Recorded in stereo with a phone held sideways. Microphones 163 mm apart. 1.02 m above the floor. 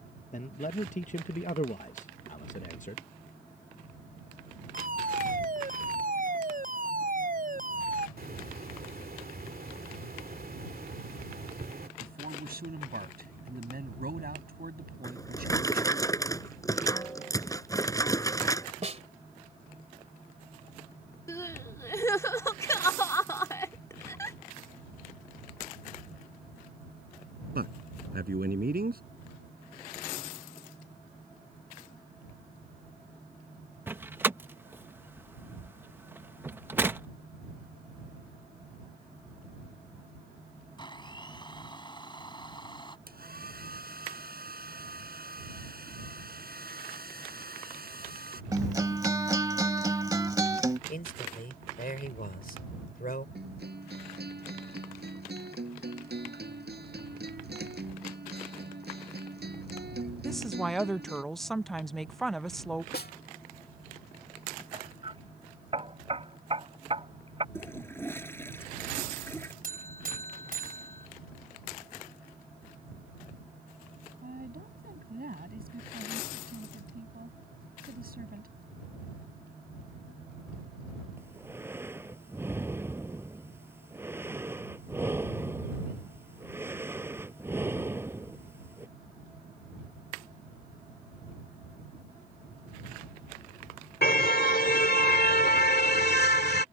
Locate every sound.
0.3 s a man speaking: 50° left (ahead or behind)
4.7 s a fire alarm: 55° right (ahead or behind)
8.2 s a hiss: 65° right (ahead or behind)
12.0 s a man speaking: 70° right (ahead or behind)
15.0 s a drawer: 20° left (ahead or behind)
18.8 s a snare drum: 40° right (ahead or behind)
21.3 s crying: 20° left (ahead or behind)
25.6 s a whoosh: 75° right (ahead or behind)
27.6 s a man speaking: 70° right (ahead or behind)
33.9 s a door slam: 15° right (ahead or behind)
40.8 s a blender: 30° left (ahead or behind)
43.1 s a hair dryer: 70° right (ahead or behind)
48.5 s a guitar: 20° right (ahead or behind)
50.9 s a man speaking: 65° left (ahead or behind)
53.4 s a guitar: 90° right
60.2 s a woman speaking: centre (ahead or behind)
62.9 s a snare drum: 75° left (ahead or behind)
64.7 s hammering: 35° right (ahead or behind)
67.5 s a toilet flushing: 15° left (ahead or behind)
69.6 s a buzzer: 60° right (ahead or behind)
74.2 s a woman speaking: 65° right (ahead or behind)
81.2 s breathing: 15° right (ahead or behind)
94.0 s a car horn: 85° left